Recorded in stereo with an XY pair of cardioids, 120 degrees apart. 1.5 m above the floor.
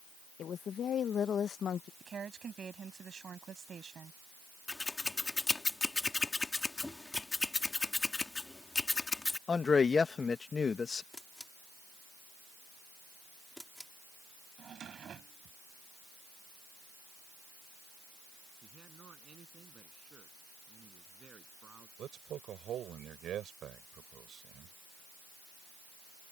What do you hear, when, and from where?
0.4 s a woman speaking: 50° left
2.0 s a woman speaking: 35° right
4.7 s scissors: 15° left
9.5 s a man speaking: 30° left
11.1 s a camera shutter: 5° left
14.6 s a drawer: 45° right
18.6 s a man speaking: 35° right
22.0 s a man speaking: 55° right